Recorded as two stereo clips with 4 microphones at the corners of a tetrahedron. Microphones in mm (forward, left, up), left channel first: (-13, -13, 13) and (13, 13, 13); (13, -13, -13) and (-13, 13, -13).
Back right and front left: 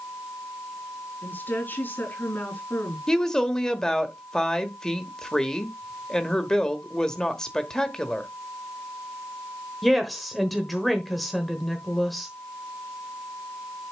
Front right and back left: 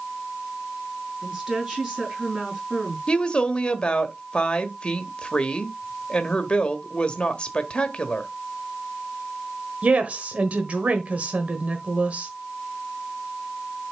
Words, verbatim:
Instead, she set her mouth firm. He was only about five feet three, and her build was not spectacular. Yes, and to drink, assented Nicholas.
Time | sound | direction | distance
1.2 | a woman speaking | 150° right | 6 m
3.1 | a woman speaking | 75° right | 1.2 m
9.8 | a woman speaking | 140° left | 1.2 m